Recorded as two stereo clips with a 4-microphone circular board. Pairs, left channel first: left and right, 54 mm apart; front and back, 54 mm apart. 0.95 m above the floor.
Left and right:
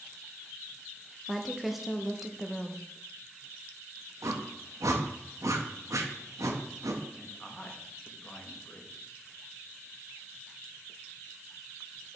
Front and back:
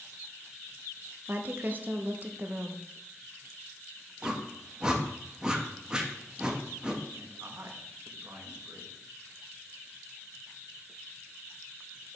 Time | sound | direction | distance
1.3 | a woman speaking | 175° right | 0.6 m
4.2 | a whoosh | 105° right | 0.8 m
7.2 | a man speaking | 160° left | 1.0 m